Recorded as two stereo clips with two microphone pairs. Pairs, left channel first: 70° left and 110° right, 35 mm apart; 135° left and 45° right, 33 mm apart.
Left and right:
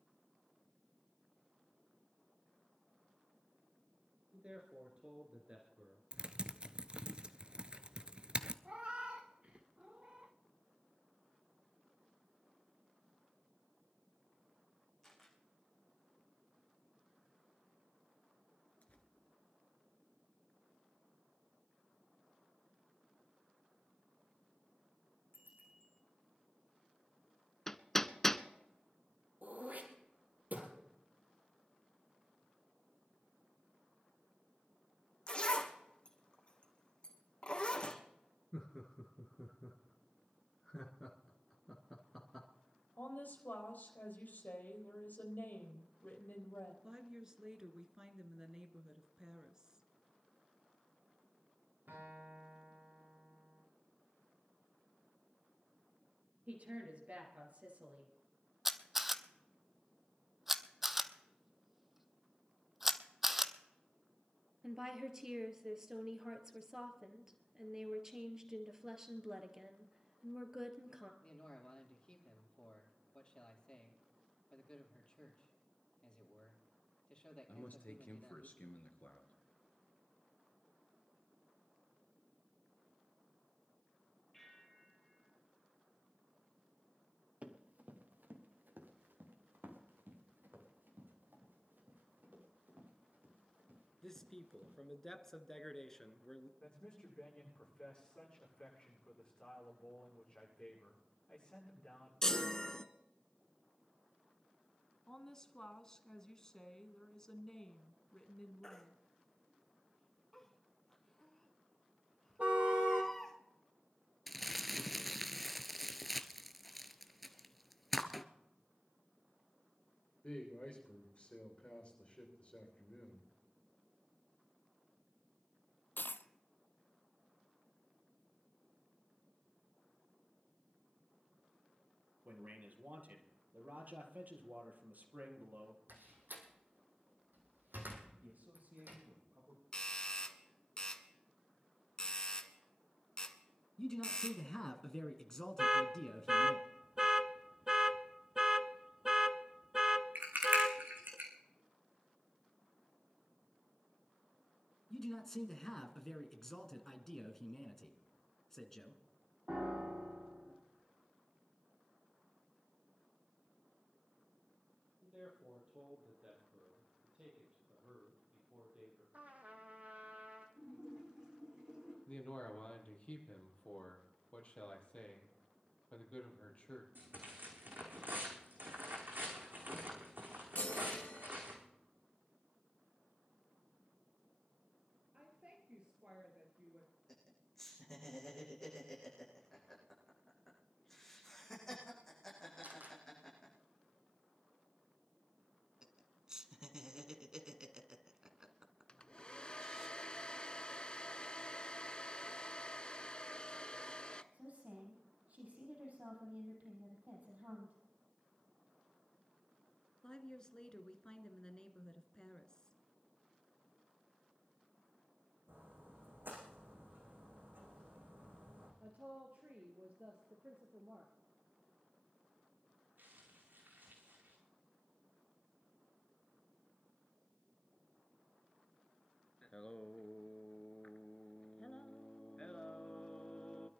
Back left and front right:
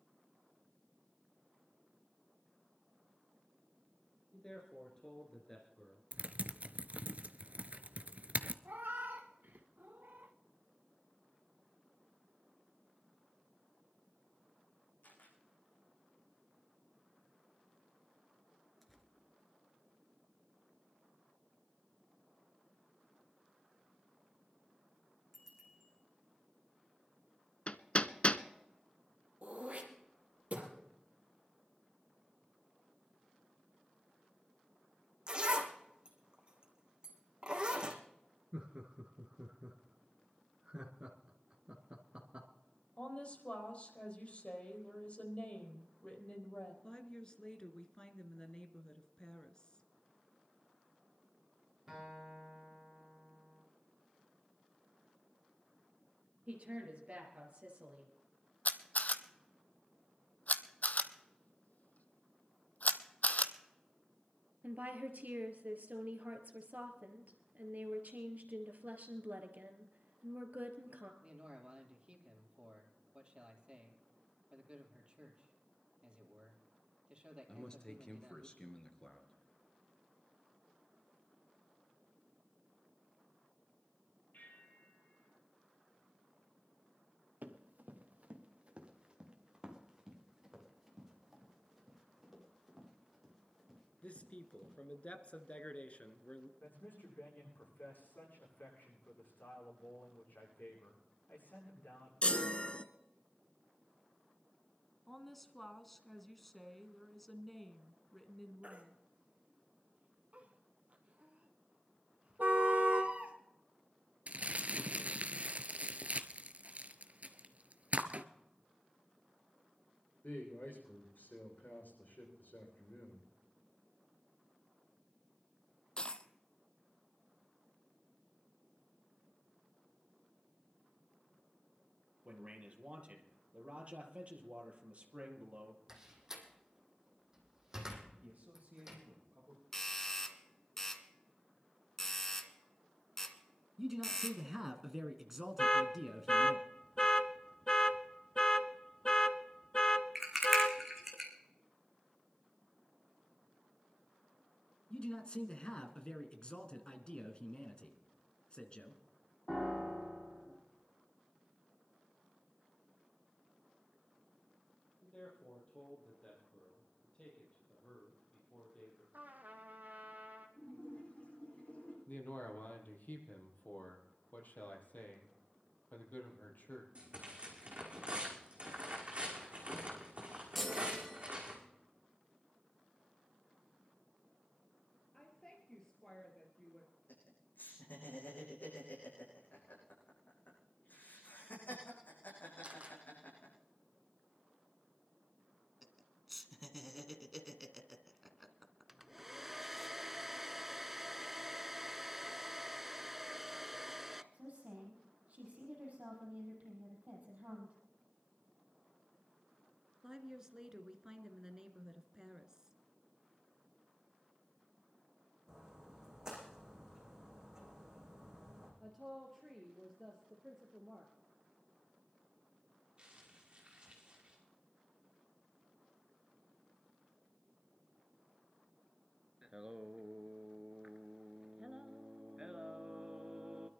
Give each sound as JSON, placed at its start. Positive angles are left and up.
{"t": 4.3, "sound": "a man speaking", "azimuth_deg": -160, "distance_m": 2.0}
{"t": 6.1, "sound": "typing on a keyboard", "azimuth_deg": -55, "distance_m": 0.8}
{"t": 8.7, "sound": "a cat meowing", "azimuth_deg": -55, "distance_m": 2.0}
{"t": 15.0, "sound": "a camera shutter", "azimuth_deg": 150, "distance_m": 6.0}
{"t": 18.8, "sound": "tearing paper", "azimuth_deg": 50, "distance_m": 2.5}
{"t": 25.3, "sound": "a bicycle bell", "azimuth_deg": -125, "distance_m": 6.5}
{"t": 27.7, "sound": "hammering", "azimuth_deg": 135, "distance_m": 0.7}
{"t": 29.4, "sound": "throat clearing", "azimuth_deg": -85, "distance_m": 4.5}
{"t": 35.3, "sound": "a zipper", "azimuth_deg": 15, "distance_m": 3.0}
{"t": 38.5, "sound": "laughter", "azimuth_deg": -5, "distance_m": 1.8}
{"t": 43.0, "sound": "a woman speaking", "azimuth_deg": 95, "distance_m": 4.0}
{"t": 46.8, "sound": "a woman speaking", "azimuth_deg": -175, "distance_m": 1.6}
{"t": 51.9, "sound": "a guitar", "azimuth_deg": -125, "distance_m": 8.5}
{"t": 56.5, "sound": "a woman speaking", "azimuth_deg": -85, "distance_m": 3.0}
{"t": 58.6, "sound": "a camera shutter", "azimuth_deg": 165, "distance_m": 0.8}
{"t": 64.6, "sound": "a woman speaking", "azimuth_deg": -35, "distance_m": 2.5}
{"t": 71.2, "sound": "a man speaking", "azimuth_deg": 15, "distance_m": 3.5}
{"t": 77.5, "sound": "a man speaking", "azimuth_deg": 80, "distance_m": 3.0}
{"t": 84.3, "sound": "a bell", "azimuth_deg": 155, "distance_m": 3.5}
{"t": 87.4, "sound": "running footsteps", "azimuth_deg": -60, "distance_m": 2.5}
{"t": 94.0, "sound": "a man speaking", "azimuth_deg": 140, "distance_m": 1.5}
{"t": 96.6, "sound": "a man speaking", "azimuth_deg": 130, "distance_m": 8.0}
{"t": 102.2, "sound": "a chime", "azimuth_deg": 130, "distance_m": 1.1}
{"t": 105.1, "sound": "a woman speaking", "azimuth_deg": 60, "distance_m": 1.0}
{"t": 108.6, "sound": "a baby crying", "azimuth_deg": -5, "distance_m": 2.5}
{"t": 112.4, "sound": "a car horn", "azimuth_deg": -60, "distance_m": 3.0}
{"t": 114.3, "sound": "crumpling", "azimuth_deg": -15, "distance_m": 1.1}
{"t": 120.2, "sound": "a man speaking", "azimuth_deg": 125, "distance_m": 6.5}
{"t": 126.0, "sound": "a dropped coin", "azimuth_deg": 80, "distance_m": 0.7}
{"t": 132.2, "sound": "a man speaking", "azimuth_deg": -85, "distance_m": 4.0}
{"t": 135.9, "sound": "a door slam", "azimuth_deg": -115, "distance_m": 3.5}
{"t": 138.2, "sound": "a man speaking", "azimuth_deg": -95, "distance_m": 5.0}
{"t": 139.7, "sound": "a doorbell", "azimuth_deg": 80, "distance_m": 1.7}
{"t": 143.8, "sound": "a man speaking", "azimuth_deg": 25, "distance_m": 1.3}
{"t": 145.6, "sound": "an alarm", "azimuth_deg": -175, "distance_m": 1.0}
{"t": 150.2, "sound": "a rattle", "azimuth_deg": -125, "distance_m": 3.0}
{"t": 154.9, "sound": "a man speaking", "azimuth_deg": 135, "distance_m": 2.0}
{"t": 159.5, "sound": "a piano", "azimuth_deg": -150, "distance_m": 5.5}
{"t": 165.0, "sound": "a man speaking", "azimuth_deg": -170, "distance_m": 4.0}
{"t": 169.1, "sound": "a trumpet", "azimuth_deg": -65, "distance_m": 2.0}
{"t": 170.6, "sound": "a splash", "azimuth_deg": -175, "distance_m": 9.0}
{"t": 172.1, "sound": "a man speaking", "azimuth_deg": 125, "distance_m": 4.0}
{"t": 176.9, "sound": "tearing paper", "azimuth_deg": -90, "distance_m": 5.5}
{"t": 180.6, "sound": "a chime", "azimuth_deg": 55, "distance_m": 3.0}
{"t": 185.1, "sound": "a woman speaking", "azimuth_deg": -160, "distance_m": 2.5}
{"t": 187.1, "sound": "laughter", "azimuth_deg": 150, "distance_m": 7.5}
{"t": 192.6, "sound": "a camera shutter", "azimuth_deg": -85, "distance_m": 3.0}
{"t": 195.8, "sound": "laughter", "azimuth_deg": -125, "distance_m": 1.1}
{"t": 198.9, "sound": "a hair dryer", "azimuth_deg": 30, "distance_m": 0.6}
{"t": 204.3, "sound": "a woman speaking", "azimuth_deg": -75, "distance_m": 4.5}
{"t": 210.0, "sound": "a woman speaking", "azimuth_deg": 15, "distance_m": 1.7}
{"t": 215.5, "sound": "a splash", "azimuth_deg": -115, "distance_m": 7.5}
{"t": 218.8, "sound": "a woman speaking", "azimuth_deg": -130, "distance_m": 2.5}
{"t": 223.0, "sound": "crumpling", "azimuth_deg": -100, "distance_m": 6.5}
{"t": 229.4, "sound": "singing", "azimuth_deg": 15, "distance_m": 0.8}